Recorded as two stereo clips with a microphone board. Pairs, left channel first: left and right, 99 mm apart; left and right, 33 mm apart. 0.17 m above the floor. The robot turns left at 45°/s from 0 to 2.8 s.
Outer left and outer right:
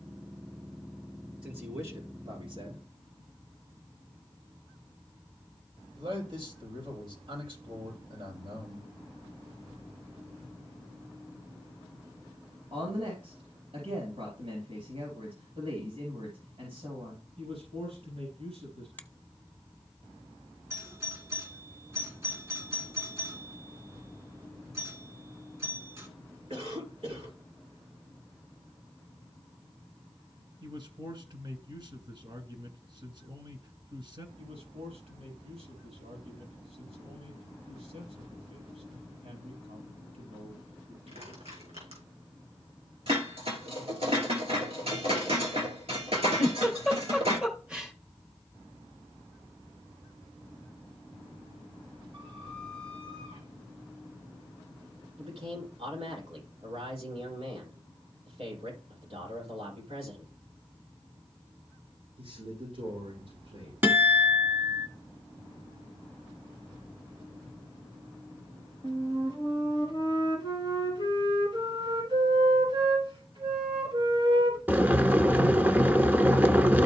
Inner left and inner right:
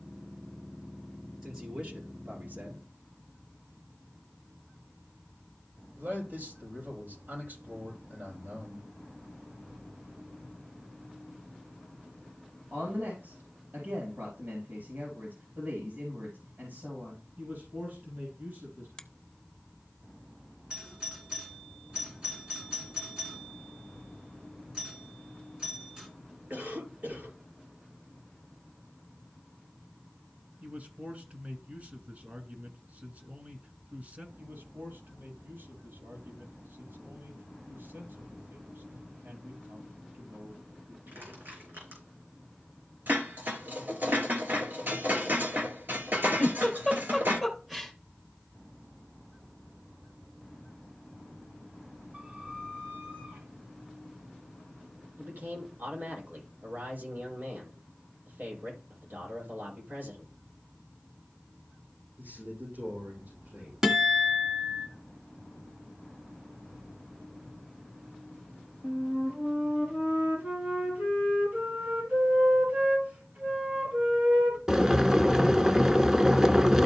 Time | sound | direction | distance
1.4 | a man speaking | 10° right | 3 m
6.0 | a man speaking | 55° right (ahead or behind) | 5 m
12.7 | a woman speaking | 70° right (ahead or behind) | 4.5 m
17.4 | a man speaking | 75° right (ahead or behind) | 5 m
19.0 | a finger snap | 15° left (ahead or behind) | 0.8 m
20.7 | a doorbell | 25° right (ahead or behind) | 3 m
26.5 | a cough | 65° right (ahead or behind) | 4 m
30.6 | a man speaking | 45° right (ahead or behind) | 1.7 m
34.4 | a man speaking | 75° right (ahead or behind) | 5 m
41.1 | crushing | 80° right | 5 m
43.1 | dishes clattering | 65° right (ahead or behind) | 2.5 m
46.4 | a giggle | 10° right (ahead or behind) | 2.5 m
52.1 | a squeak | 65° right (ahead or behind) | 4 m
55.2 | a man speaking | 70° right (ahead or behind) | 5 m
62.2 | a man speaking | 70° right (ahead or behind) | 6 m
63.8 | a guitar | 20° right (ahead or behind) | 1.4 m
68.8 | a flute | 50° right (ahead or behind) | 4 m
74.7 | boiling | 15° right (ahead or behind) | 0.5 m